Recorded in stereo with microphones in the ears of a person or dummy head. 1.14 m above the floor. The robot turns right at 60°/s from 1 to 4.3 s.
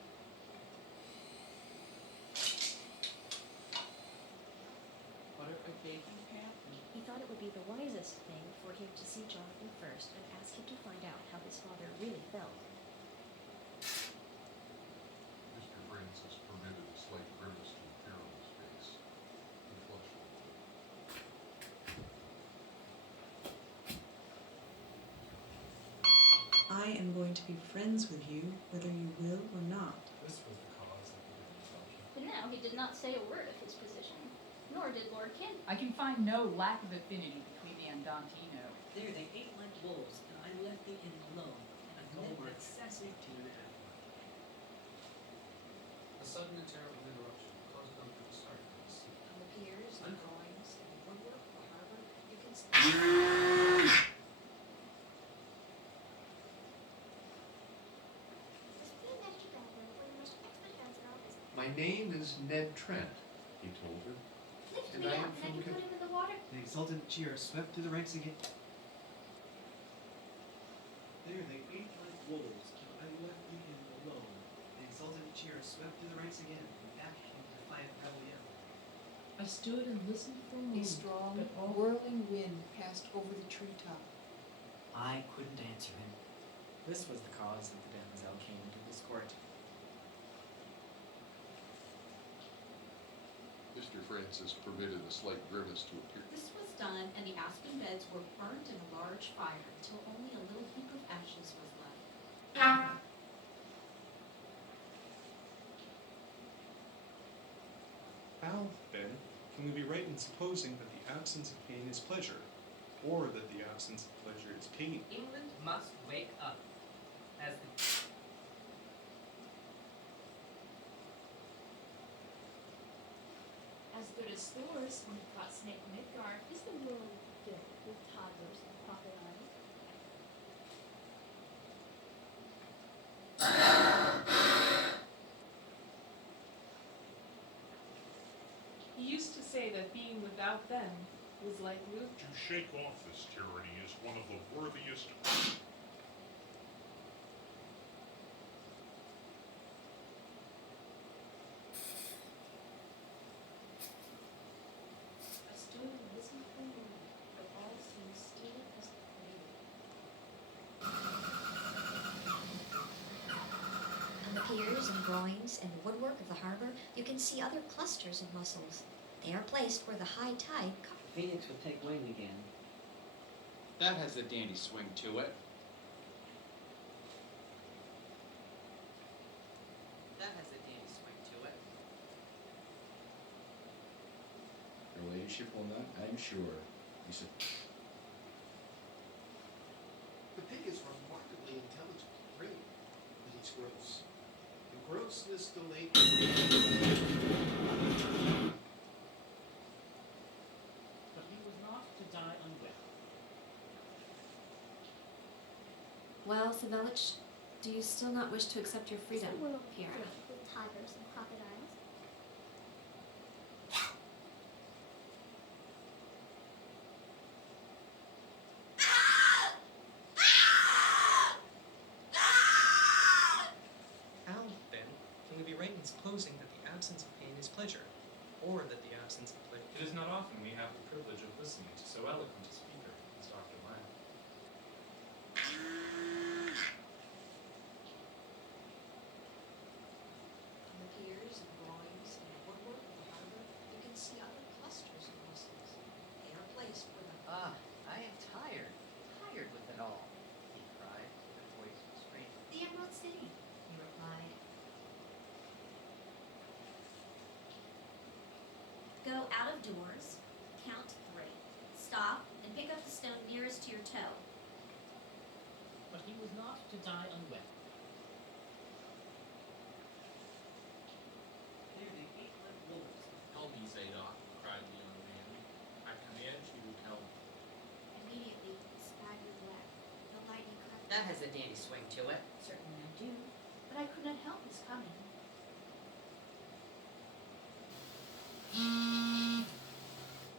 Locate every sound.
2.3 s crushing: 50° right (ahead or behind), 1.4 m; by 3.9 s 30° left (ahead or behind), 1.4 m
5.4 s a woman speaking: 25° left (ahead or behind), 0.6 m
6.9 s a woman speaking: 5° right (ahead or behind), 0.5 m
13.8 s tearing paper: 70° left (ahead or behind), 1.5 m
15.5 s a man speaking: 10° right (ahead or behind), 2 m
21.1 s tearing paper: 10° right (ahead or behind), 0.7 m
24.6 s an alarm clock: 60° right (ahead or behind), 1.5 m
26.7 s a woman speaking: 35° right (ahead or behind), 0.5 m
30.2 s a man speaking: 80° left, 2 m
32.1 s a woman speaking: 15° left (ahead or behind), 0.8 m
35.7 s a woman speaking: 10° right (ahead or behind), 0.8 m
38.9 s a man speaking: 70° left (ahead or behind), 1.4 m
42.1 s a man speaking: 70° left (ahead or behind), 0.9 m
46.2 s a man speaking: 10° right (ahead or behind), 1.9 m
49.3 s a woman speaking: 45° left (ahead or behind), 1.8 m
52.7 s a blender: 5° right (ahead or behind), 1.4 m
58.8 s a woman speaking: 70° right (ahead or behind), 0.9 m
61.5 s a man speaking: 45° left (ahead or behind), 1.0 m
64.7 s a woman speaking: 60° left (ahead or behind), 1.2 m
66.5 s a man speaking: 25° left (ahead or behind), 1.9 m
68.4 s a pop: 45° left (ahead or behind), 0.7 m
71.2 s a man speaking: 15° left (ahead or behind), 1.2 m
74.8 s a man speaking: 40° right (ahead or behind), 1.6 m
79.4 s a woman speaking: 25° left (ahead or behind), 1.9 m
80.7 s a woman speaking: 70° left (ahead or behind), 0.9 m
84.9 s a man speaking: 80° left, 2 m
86.8 s a man speaking: 60° right (ahead or behind), 0.6 m
93.7 s a man speaking: 30° left (ahead or behind), 0.8 m
96.3 s a woman speaking: 70° left (ahead or behind), 1.8 m
102.5 s a trumpet: 40° left (ahead or behind), 1.2 m
108.4 s a man speaking: 45° right (ahead or behind), 0.6 m
115.1 s a man speaking: centre (ahead or behind), 2 m
117.8 s tearing paper: 40° right (ahead or behind), 1.6 m
123.9 s a woman speaking: 35° right (ahead or behind), 0.8 m
126.5 s a woman speaking: 25° left (ahead or behind), 0.6 m
133.4 s breathing: 55° left (ahead or behind), 1.8 m
139.0 s a woman speaking: 25° left (ahead or behind), 1.1 m
142.2 s a man speaking: 45° left (ahead or behind), 0.8 m
145.2 s an explosion: 15° right (ahead or behind), 1.0 m
151.7 s a hiss: 55° left (ahead or behind), 1.2 m
155.5 s a woman speaking: 80° left, 2.5 m
160.8 s a bird: 20° right (ahead or behind), 0.7 m
164.2 s a woman speaking: 65° right (ahead or behind), 0.6 m
171.0 s a man speaking: 35° right (ahead or behind), 1.3 m
173.8 s a woman speaking: 25° left (ahead or behind), 0.7 m
180.2 s a woman speaking: 65° right (ahead or behind), 0.7 m
184.9 s a man speaking: 50° left (ahead or behind), 0.8 m
187.4 s a finger snap: 5° left (ahead or behind), 1.0 m
190.4 s a man speaking: 5° right (ahead or behind), 1.2 m
195.9 s a bell: 80° left, 1.4 m
201.2 s a man speaking: 50° left (ahead or behind), 0.6 m
206.2 s a woman speaking: 85° left, 0.8 m
209.1 s a woman speaking: 15° left (ahead or behind), 0.6 m
213.7 s a zipper: 25° right (ahead or behind), 1.2 m
218.8 s a scream: 50° left (ahead or behind), 0.9 m
224.3 s a man speaking: 60° right (ahead or behind), 0.7 m
229.7 s a man speaking: 55° right (ahead or behind), 1.2 m
235.3 s a blender: 65° right (ahead or behind), 0.5 m
240.7 s a woman speaking: 25° left (ahead or behind), 1.1 m
247.2 s a man speaking: 15° right (ahead or behind), 0.6 m
252.5 s a woman speaking: 70° right (ahead or behind), 1.0 m
259.0 s a woman speaking: 60° left (ahead or behind), 1.0 m
265.9 s a man speaking: 20° right (ahead or behind), 0.7 m
271.7 s a man speaking: 60° left (ahead or behind), 0.8 m
273.3 s a man speaking: 60° left (ahead or behind), 1.3 m
277.9 s a woman speaking: 70° left (ahead or behind), 0.9 m
280.9 s a woman speaking: 55° right (ahead or behind), 1.0 m
282.4 s a woman speaking: 5° left (ahead or behind), 1.3 m
287.7 s a phone buzzing: 15° left (ahead or behind), 1.3 m